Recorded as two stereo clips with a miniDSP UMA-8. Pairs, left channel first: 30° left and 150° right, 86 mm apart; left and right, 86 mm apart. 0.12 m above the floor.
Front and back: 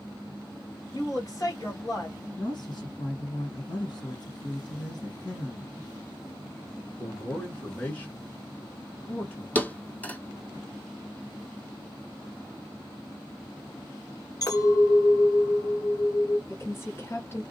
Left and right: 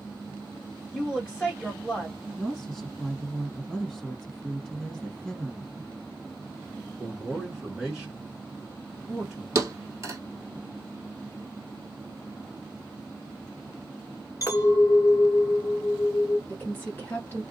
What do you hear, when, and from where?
0.9 s a woman speaking: 15° left, 2 m
2.4 s a woman speaking: 5° left, 2.5 m
7.0 s a man speaking: 15° right, 1.7 m
9.6 s a thud: 40° right, 1.2 m
14.4 s a clink: 55° left, 1.6 m
16.5 s a woman speaking: 45° left, 1.5 m